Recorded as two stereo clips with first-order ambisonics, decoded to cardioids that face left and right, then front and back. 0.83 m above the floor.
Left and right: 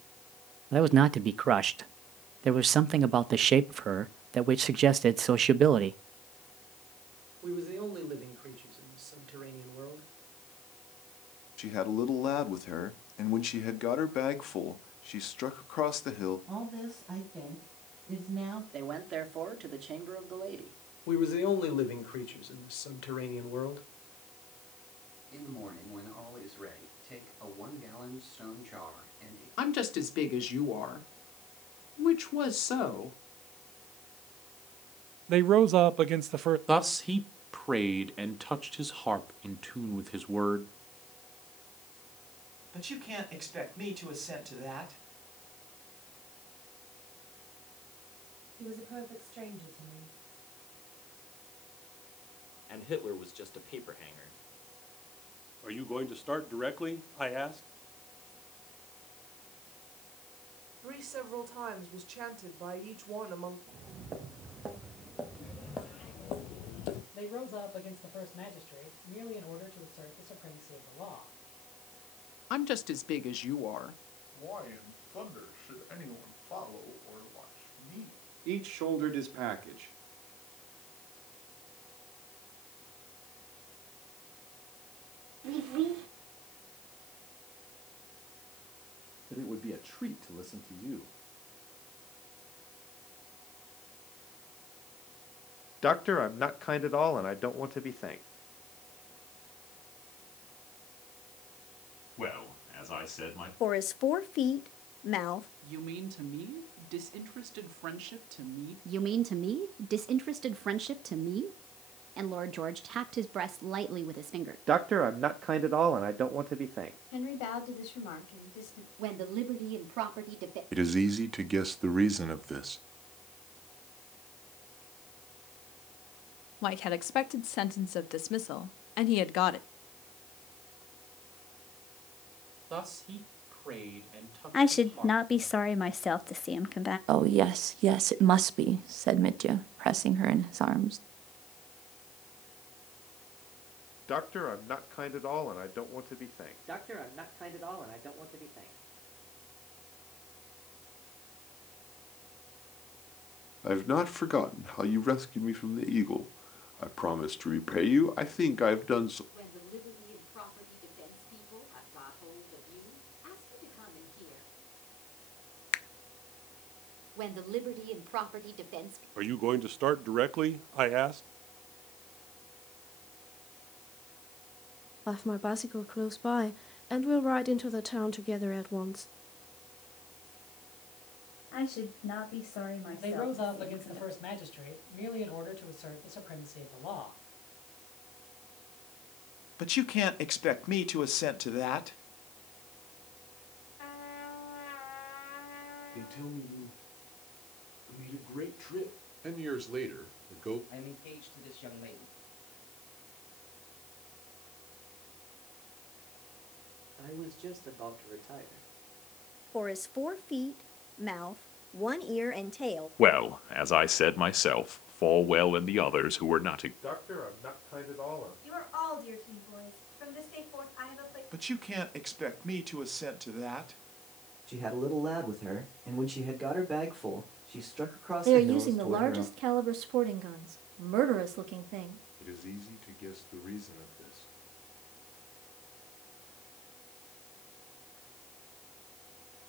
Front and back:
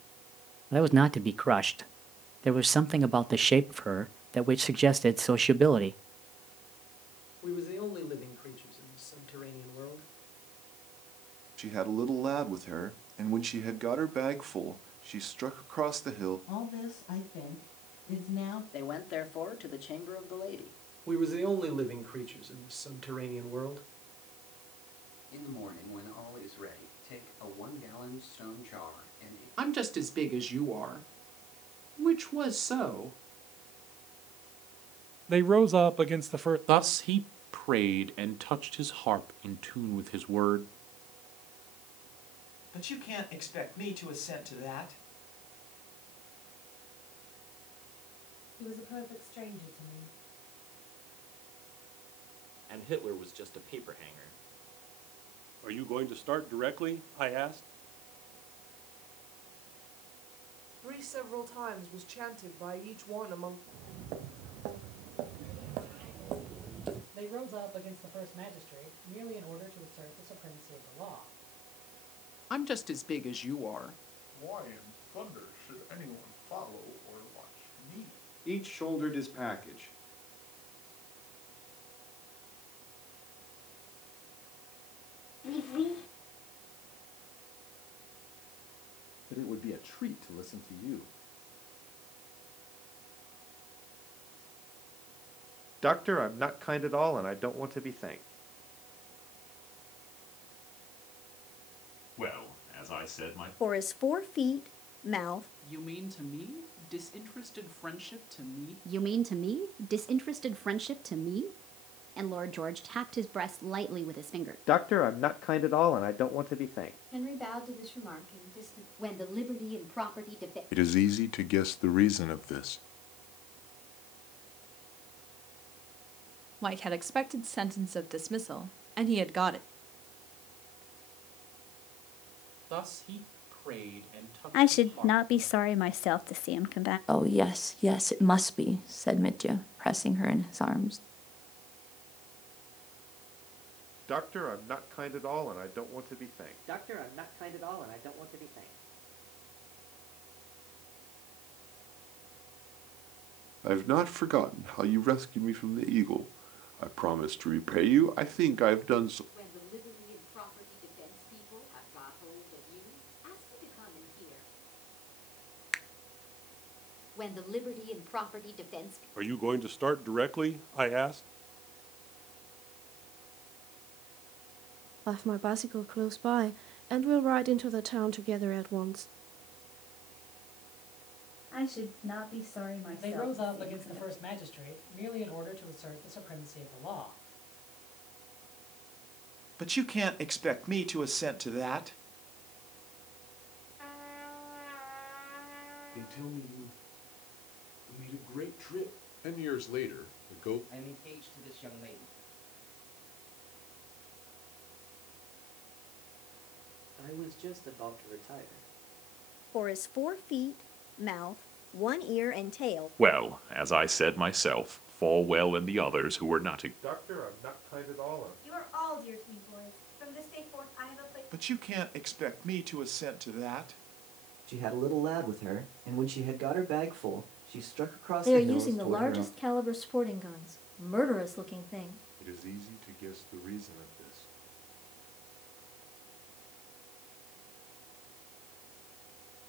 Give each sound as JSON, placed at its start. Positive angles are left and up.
{"t": 0.7, "sound": "a man speaking", "azimuth_deg": -120, "distance_m": 0.6}
{"t": 7.4, "sound": "a man speaking", "azimuth_deg": -35, "distance_m": 3.5}
{"t": 11.6, "sound": "a man speaking", "azimuth_deg": 125, "distance_m": 1.4}
{"t": 16.5, "sound": "a woman speaking", "azimuth_deg": -10, "distance_m": 5.0}
{"t": 18.7, "sound": "a man speaking", "azimuth_deg": -35, "distance_m": 2.5}
{"t": 21.1, "sound": "a man speaking", "azimuth_deg": 105, "distance_m": 3.0}
{"t": 25.3, "sound": "a man speaking", "azimuth_deg": 5, "distance_m": 5.5}
{"t": 29.6, "sound": "a woman speaking", "azimuth_deg": 120, "distance_m": 2.5}
{"t": 35.3, "sound": "a man speaking", "azimuth_deg": -115, "distance_m": 0.6}
{"t": 36.7, "sound": "a man speaking", "azimuth_deg": -170, "distance_m": 0.9}
{"t": 42.7, "sound": "a man speaking", "azimuth_deg": -20, "distance_m": 5.5}
{"t": 48.6, "sound": "a woman speaking", "azimuth_deg": -30, "distance_m": 4.5}
{"t": 52.7, "sound": "a man speaking", "azimuth_deg": 145, "distance_m": 2.0}
{"t": 55.6, "sound": "a man speaking", "azimuth_deg": 175, "distance_m": 1.2}
{"t": 60.8, "sound": "a woman speaking", "azimuth_deg": -140, "distance_m": 3.0}
{"t": 63.7, "sound": "footsteps", "azimuth_deg": -155, "distance_m": 3.5}
{"t": 67.1, "sound": "a man speaking", "azimuth_deg": 140, "distance_m": 4.0}
{"t": 72.5, "sound": "a woman speaking", "azimuth_deg": 65, "distance_m": 0.9}
{"t": 74.3, "sound": "a man speaking", "azimuth_deg": 30, "distance_m": 4.0}
{"t": 78.5, "sound": "a man speaking", "azimuth_deg": -80, "distance_m": 2.0}
{"t": 85.4, "sound": "a child speaking", "azimuth_deg": -55, "distance_m": 1.3}
{"t": 89.3, "sound": "a man speaking", "azimuth_deg": -5, "distance_m": 1.2}
{"t": 95.8, "sound": "a man speaking", "azimuth_deg": 105, "distance_m": 0.9}
{"t": 102.2, "sound": "a man speaking", "azimuth_deg": 35, "distance_m": 7.0}
{"t": 103.6, "sound": "a woman speaking", "azimuth_deg": 55, "distance_m": 0.7}
{"t": 105.6, "sound": "a woman speaking", "azimuth_deg": -85, "distance_m": 1.9}
{"t": 108.8, "sound": "a woman speaking", "azimuth_deg": -125, "distance_m": 0.8}
{"t": 114.7, "sound": "a man speaking", "azimuth_deg": -35, "distance_m": 0.8}
{"t": 117.1, "sound": "a woman speaking", "azimuth_deg": 85, "distance_m": 4.0}
{"t": 119.0, "sound": "a woman speaking", "azimuth_deg": -85, "distance_m": 1.5}
{"t": 120.7, "sound": "a man speaking", "azimuth_deg": -15, "distance_m": 1.0}
{"t": 126.6, "sound": "a woman speaking", "azimuth_deg": 110, "distance_m": 0.9}
{"t": 132.7, "sound": "a man speaking", "azimuth_deg": -155, "distance_m": 3.5}
{"t": 134.5, "sound": "a woman speaking", "azimuth_deg": 20, "distance_m": 0.8}
{"t": 137.1, "sound": "a woman speaking", "azimuth_deg": -80, "distance_m": 0.7}
{"t": 144.1, "sound": "a man speaking", "azimuth_deg": 125, "distance_m": 1.3}
{"t": 146.7, "sound": "a man speaking", "azimuth_deg": -165, "distance_m": 1.8}
{"t": 153.6, "sound": "a man speaking", "azimuth_deg": 155, "distance_m": 1.2}
{"t": 159.3, "sound": "a woman speaking", "azimuth_deg": 35, "distance_m": 7.0}
{"t": 165.7, "sound": "a finger snap", "azimuth_deg": 85, "distance_m": 0.5}
{"t": 167.2, "sound": "a woman speaking", "azimuth_deg": -80, "distance_m": 2.0}
{"t": 169.2, "sound": "a man speaking", "azimuth_deg": -105, "distance_m": 0.6}
{"t": 175.1, "sound": "a woman speaking", "azimuth_deg": 170, "distance_m": 0.7}
{"t": 181.5, "sound": "a woman speaking", "azimuth_deg": 70, "distance_m": 4.0}
{"t": 183.0, "sound": "a man speaking", "azimuth_deg": 55, "distance_m": 4.5}
{"t": 189.6, "sound": "a man speaking", "azimuth_deg": 105, "distance_m": 1.3}
{"t": 193.8, "sound": "a trumpet", "azimuth_deg": 85, "distance_m": 4.0}
{"t": 195.9, "sound": "a man speaking", "azimuth_deg": 50, "distance_m": 7.0}
{"t": 199.2, "sound": "a man speaking", "azimuth_deg": -15, "distance_m": 1.8}
{"t": 200.7, "sound": "a man speaking", "azimuth_deg": 80, "distance_m": 5.0}
{"t": 207.0, "sound": "a man speaking", "azimuth_deg": -145, "distance_m": 2.5}
{"t": 209.5, "sound": "a woman speaking", "azimuth_deg": 5, "distance_m": 0.6}
{"t": 213.0, "sound": "a man speaking", "azimuth_deg": 110, "distance_m": 0.7}
{"t": 216.8, "sound": "a man speaking", "azimuth_deg": 160, "distance_m": 3.0}
{"t": 218.4, "sound": "a woman speaking", "azimuth_deg": 45, "distance_m": 8.0}
{"t": 221.3, "sound": "a man speaking", "azimuth_deg": -165, "distance_m": 1.5}
{"t": 224.5, "sound": "a man speaking", "azimuth_deg": -170, "distance_m": 2.5}
{"t": 228.2, "sound": "a woman speaking", "azimuth_deg": -85, "distance_m": 1.5}
{"t": 232.2, "sound": "a man speaking", "azimuth_deg": 150, "distance_m": 3.0}